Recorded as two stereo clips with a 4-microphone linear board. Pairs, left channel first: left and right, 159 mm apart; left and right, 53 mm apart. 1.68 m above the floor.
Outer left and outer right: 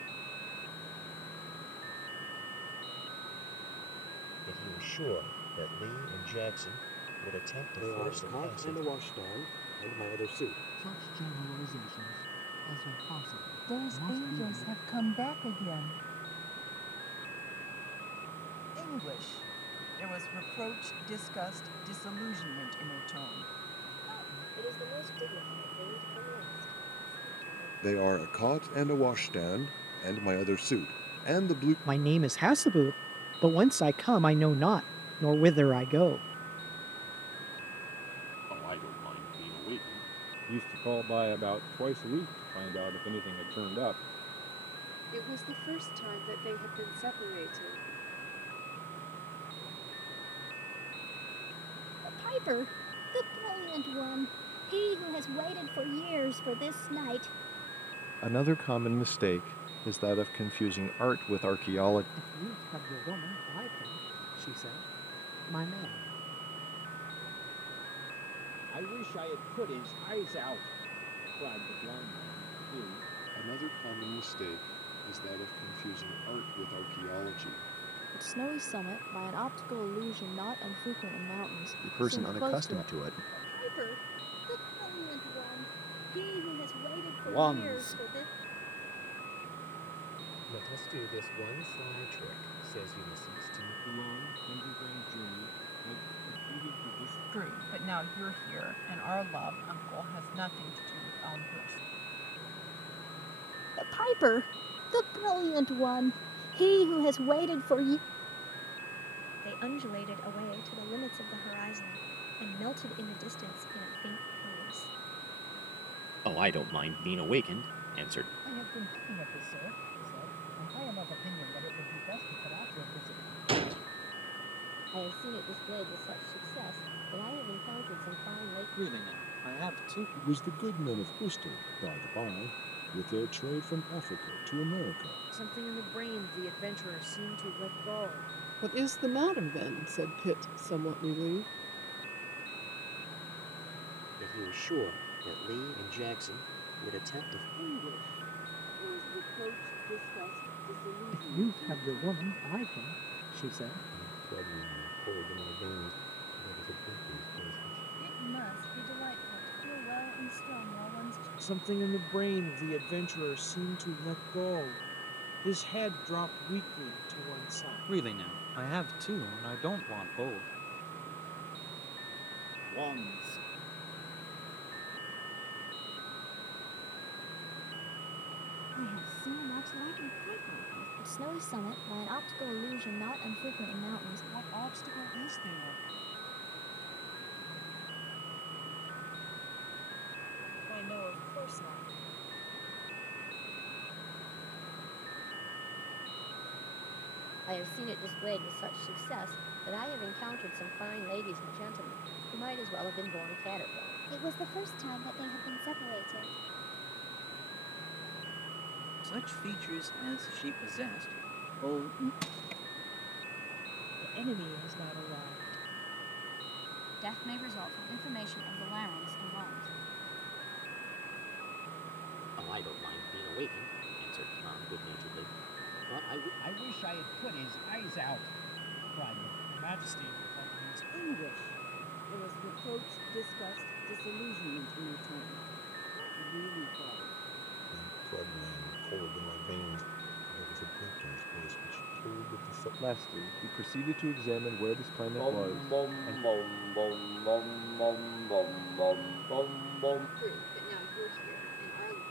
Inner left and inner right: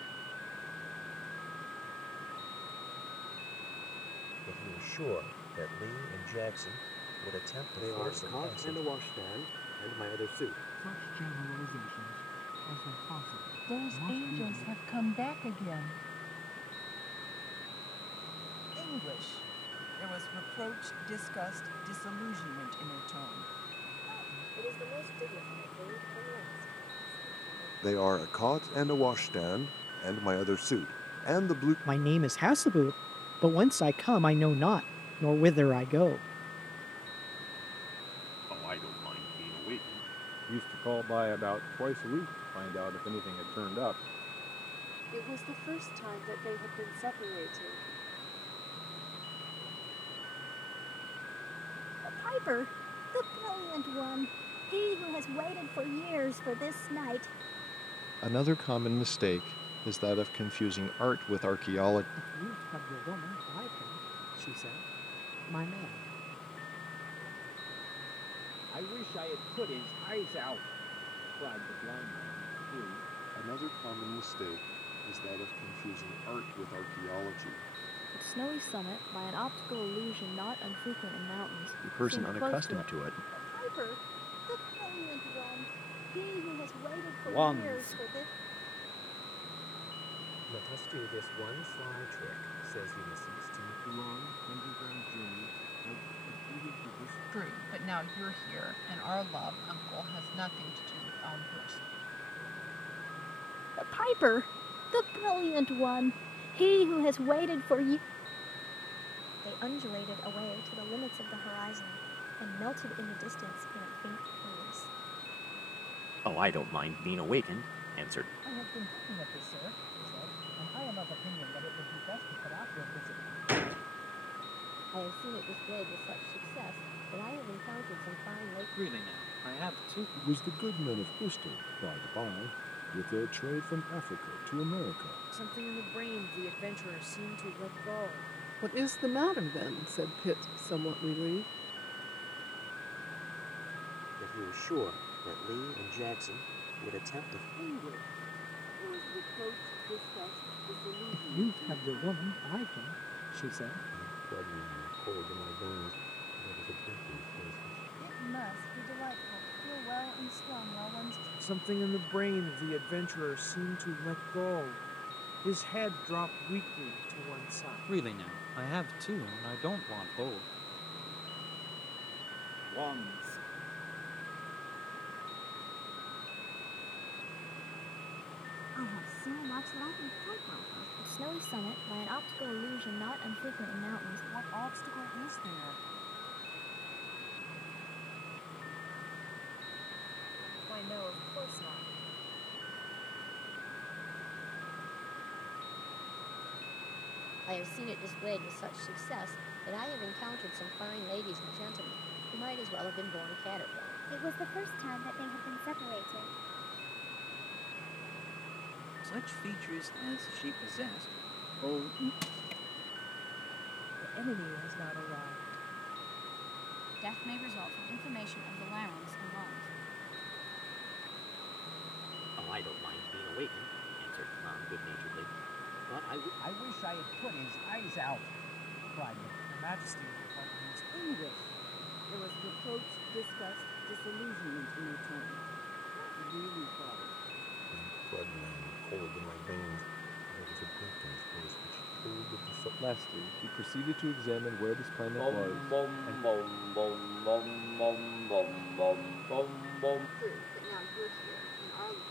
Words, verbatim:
But he was sure that Lee and Jackson would attempt to they force a passage. And the washstand and my other suit. Such generalizations as are possible. Those angels have come back again. English. There was reproach, disgust, disillusionment in their tone. It is the most dignified thing in life. They are a cot and a washstand, and my other suit, and the blue... My name is Hassebu, but whence I come I know not, nor whither I go. Oh, I don't mind being awakened. Used to call by about twice a week to find out if anything had turned up. It was the first time that they had been separated. The Piper, the brilliant one, he who has waited for years for this night. Another common mistake is that of confusing art with archaeology. If you have your woman, I think, she said, my man. I wish I had put his eyes out, cried the blind man, too. Another common mistake is that of confusing art with archaeology. A snowy summit by an optical illusion not unfrequent in mountains. The person unaccustomed to it. Piper, the brilliant one, he who has waited for Ones. years for this. Let us do this one sly trick, says Ulysses to the long, underground journey has completed to this. True, but now you're here, and our love, uncle, has nothing to do with Elmhurst. The Piper, the brilliant one, he who has waited for you. They undulated away to the limits of the horizon and melted in the distance in a faint haze. Oh, I don't mind being awakened, answered. I have been thinking of this, sir, he said, and I am of opinion that it would be best to put off your visit. I have seen it displayed with such success that I have encountered some fine lake. Really now, I have too. It was the good men of Bristol, by the by, with their trade from Africa to America. Something in the brain of the adventurer seemed to let go. What is the matter, then? Said Pitt, somewhat relieved. But he was sure that Lee and Jackson would attempt to... English. There was reproach, disgust, disillusion. If you have your woman, I can, she said. Cold in my bones. That was a breaking process. It must be delightful to feel well and strong while one's... Something in the brain of the adventurer seemed to let go. His head dropped weakly to one side. Really now, I have two, and I don't want both. Ones. I have so much like a Piper. A snowy summit by an optical illusion not unfrequent in mountains. What obstacle is there? I know, of course not. I have seen it displayed with such success that I have encountered some fine ladies and gentlemen who might as well have been born caterpillar. It was the first time that they had been separated. Such features as she possessed. Oh. The enemy has not arrived. Death may result from inflammation of the larynx and lungs. Oh, I don't mind being awakened, answered Tom good-naturedly. But I, w I wish I had put his eyes out, cried Her Majesty of the Parliament's English. There was reproach, disgust, disillusionment in her tone. Really, Father. Struggling cold in my bones. There was a break in his voice which told of the so Lastly, he proceeded to examine where this planet bom, was. Bom, and bom, bom, bom, bom, bom, bom, bom, bom.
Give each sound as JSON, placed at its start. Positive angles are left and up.
{"t": 4.5, "sound": "a man speaking", "side_deg": 55}
{"t": 7.8, "sound": "a man speaking", "side_deg": 40}
{"t": 10.8, "sound": "a man speaking", "side_deg": 30}
{"t": 13.7, "sound": "a woman speaking", "side_deg": 20}
{"t": 18.8, "sound": "a woman speaking", "side_deg": 5}
{"t": 24.6, "sound": "a woman speaking", "side_deg": -50}
{"t": 27.8, "sound": "a man speaking", "side_deg": 70}
{"t": 31.9, "sound": "a man speaking", "side_deg": -5}
{"t": 38.5, "sound": "a man speaking", "side_deg": 35}
{"t": 40.5, "sound": "a man speaking", "side_deg": -45}
{"t": 45.1, "sound": "a woman speaking", "side_deg": -80}
{"t": 52.0, "sound": "a woman speaking", "side_deg": -50}
{"t": 58.2, "sound": "a man speaking", "side_deg": 10}
{"t": 62.2, "sound": "a man speaking", "side_deg": -5}
{"t": 68.7, "sound": "a man speaking", "side_deg": -35}
{"t": 73.3, "sound": "a man speaking", "side_deg": 75}
{"t": 78.1, "sound": "a woman speaking", "side_deg": -25}
{"t": 81.8, "sound": "a man speaking", "side_deg": -25}
{"t": 83.3, "sound": "a woman speaking", "side_deg": 70}
{"t": 87.2, "sound": "a man speaking", "side_deg": 25}
{"t": 90.5, "sound": "a man speaking", "side_deg": 60}
{"t": 93.8, "sound": "a man speaking", "side_deg": 45}
{"t": 97.3, "sound": "a woman speaking", "side_deg": -15}
{"t": 103.8, "sound": "a woman speaking", "side_deg": 25}
{"t": 109.4, "sound": "a woman speaking", "side_deg": 70}
{"t": 116.2, "sound": "a man speaking", "side_deg": -55}
{"t": 118.5, "sound": "a man speaking", "side_deg": -55}
{"t": 123.5, "sound": "a gunshot", "side_deg": -35}
{"t": 124.9, "sound": "a woman speaking", "side_deg": -35}
{"t": 128.8, "sound": "a man speaking", "side_deg": -25}
{"t": 130.2, "sound": "a man speaking", "side_deg": 40}
{"t": 135.3, "sound": "a woman speaking", "side_deg": -5}
{"t": 138.6, "sound": "a woman speaking", "side_deg": -45}
{"t": 144.2, "sound": "a man speaking", "side_deg": -65}
{"t": 147.6, "sound": "a woman speaking", "side_deg": -45}
{"t": 151.1, "sound": "a man speaking", "side_deg": -10}
{"t": 153.9, "sound": "a man speaking", "side_deg": 60}
{"t": 158.0, "sound": "a woman speaking", "side_deg": 75}
{"t": 161.4, "sound": "a woman speaking", "side_deg": 40}
{"t": 167.9, "sound": "a man speaking", "side_deg": 0}
{"t": 172.7, "sound": "a man speaking", "side_deg": -55}
{"t": 178.8, "sound": "a woman speaking", "side_deg": 50}
{"t": 181.0, "sound": "a woman speaking", "side_deg": -25}
{"t": 184.3, "sound": "a woman speaking", "side_deg": 45}
{"t": 190.7, "sound": "a woman speaking", "side_deg": 40}
{"t": 197.5, "sound": "a woman speaking", "side_deg": 10}
{"t": 204.1, "sound": "a woman speaking", "side_deg": 30}
{"t": 209.0, "sound": "a man speaking", "side_deg": 0}
{"t": 212.2, "sound": "crushing", "side_deg": 5}
{"t": 214.0, "sound": "a woman speaking", "side_deg": -45}
{"t": 217.0, "sound": "a woman speaking", "side_deg": 5}
{"t": 222.4, "sound": "a man speaking", "side_deg": -30}
{"t": 226.4, "sound": "a man speaking", "side_deg": 60}
{"t": 229.5, "sound": "a man speaking", "side_deg": 55}
{"t": 230.9, "sound": "a woman speaking", "side_deg": 40}
{"t": 237.7, "sound": "a man speaking", "side_deg": 45}
{"t": 242.8, "sound": "a man speaking", "side_deg": -5}
{"t": 245.2, "sound": "singing", "side_deg": 25}
{"t": 250.2, "sound": "a woman speaking", "side_deg": 75}